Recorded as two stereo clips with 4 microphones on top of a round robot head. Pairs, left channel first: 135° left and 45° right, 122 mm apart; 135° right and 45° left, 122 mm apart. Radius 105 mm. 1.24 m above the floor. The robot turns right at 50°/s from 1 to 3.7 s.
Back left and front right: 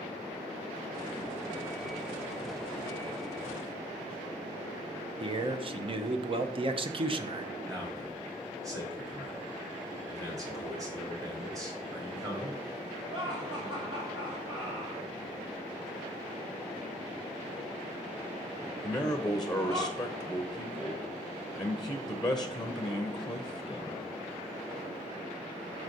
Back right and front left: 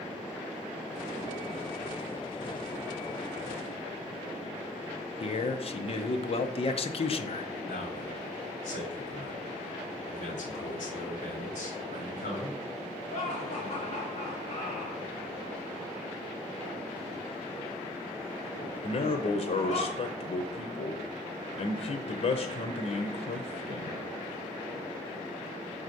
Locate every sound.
5.2 s a man speaking: 90° right, 0.8 m
7.7 s a man speaking: 110° right, 2.5 m
13.1 s laughter: 95° right, 2.0 m
18.8 s a man speaking: 140° right, 0.9 m